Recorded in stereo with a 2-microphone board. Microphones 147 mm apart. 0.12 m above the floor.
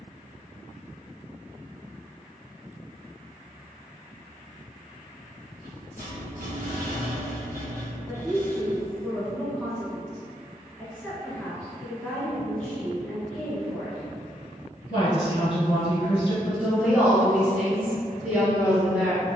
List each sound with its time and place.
5.2 s a rattle: 75° right (ahead or behind), 1.1 m
8.1 s a woman speaking: 10° left (ahead or behind), 1.2 m
14.9 s a woman speaking: 30° left (ahead or behind), 1.9 m
16.4 s a woman speaking: centre (ahead or behind), 2.0 m